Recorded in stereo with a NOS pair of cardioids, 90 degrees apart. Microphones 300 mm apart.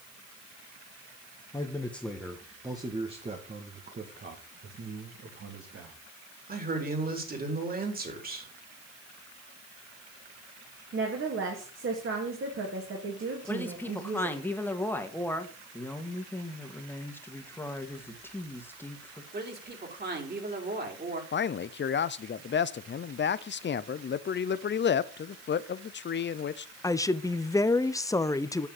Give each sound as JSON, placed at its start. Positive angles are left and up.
{"t": 1.5, "sound": "a man speaking", "azimuth_deg": 10, "distance_m": 1.6}
{"t": 6.5, "sound": "a man speaking", "azimuth_deg": -30, "distance_m": 4.0}
{"t": 10.9, "sound": "a woman speaking", "azimuth_deg": -40, "distance_m": 3.5}
{"t": 13.5, "sound": "a woman speaking", "azimuth_deg": 5, "distance_m": 2.0}
{"t": 15.7, "sound": "a woman speaking", "azimuth_deg": 5, "distance_m": 2.0}
{"t": 19.3, "sound": "a woman speaking", "azimuth_deg": -30, "distance_m": 4.0}
{"t": 21.3, "sound": "a man speaking", "azimuth_deg": 40, "distance_m": 0.8}
{"t": 26.8, "sound": "a woman speaking", "azimuth_deg": 10, "distance_m": 0.8}